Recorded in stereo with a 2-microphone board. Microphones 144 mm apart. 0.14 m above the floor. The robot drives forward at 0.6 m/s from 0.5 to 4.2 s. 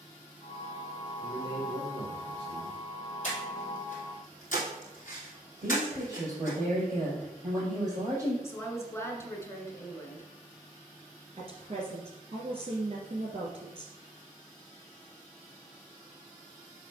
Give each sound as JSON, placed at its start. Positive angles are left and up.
{"t": 1.2, "sound": "a man speaking", "side_deg": 35, "distance_m": 2.5}
{"t": 3.2, "sound": "breathing", "side_deg": 55, "distance_m": 3.5}
{"t": 5.6, "sound": "a woman speaking", "side_deg": -20, "distance_m": 4.0}
{"t": 8.4, "sound": "a woman speaking", "side_deg": 20, "distance_m": 1.6}
{"t": 11.4, "sound": "a woman speaking", "side_deg": -40, "distance_m": 3.0}